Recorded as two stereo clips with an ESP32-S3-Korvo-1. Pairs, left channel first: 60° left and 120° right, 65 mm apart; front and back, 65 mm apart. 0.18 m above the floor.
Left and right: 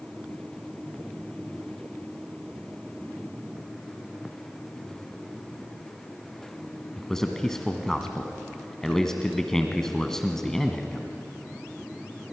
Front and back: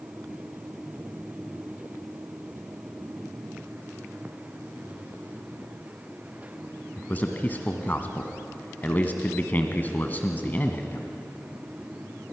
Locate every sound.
7.0 s a man speaking: 15° right, 1.2 m